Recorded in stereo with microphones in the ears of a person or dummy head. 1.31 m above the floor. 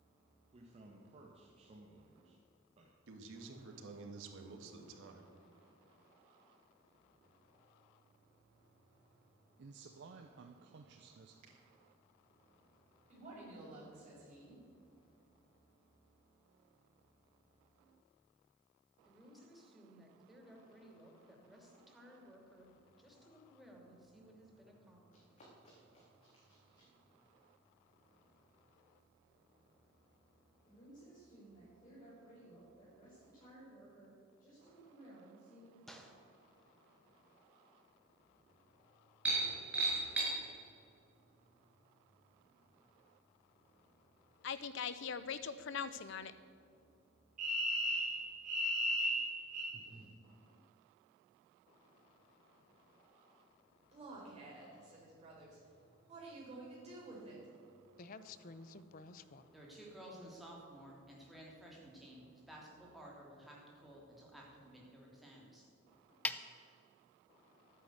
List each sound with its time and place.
0.5 s a man speaking: 35° right (ahead or behind), 1.5 m
3.1 s a man speaking: 75° right (ahead or behind), 2 m
9.6 s a man speaking: 60° right (ahead or behind), 0.8 m
11.4 s a finger snap: 55° right (ahead or behind), 3.5 m
13.1 s a woman speaking: 40° right (ahead or behind), 6.5 m
19.1 s a woman speaking: centre (ahead or behind), 2.5 m
25.1 s running footsteps: 45° left (ahead or behind), 6 m; by 26.9 s 25° left (ahead or behind), 6.5 m
30.6 s a woman speaking: 25° left (ahead or behind), 6 m
35.9 s a gunshot: centre (ahead or behind), 1.2 m
39.2 s breaking glass: 5° right (ahead or behind), 6 m
44.4 s a woman speaking: 70° left (ahead or behind), 0.7 m
47.4 s a fire alarm: 40° right (ahead or behind), 4.5 m
49.7 s breathing: centre (ahead or behind), 1.2 m
53.9 s a woman speaking: 35° right (ahead or behind), 4.5 m
58.0 s a woman speaking: 50° left (ahead or behind), 0.8 m
59.5 s a woman speaking: centre (ahead or behind), 3 m
66.2 s a snare drum: 10° left (ahead or behind), 0.6 m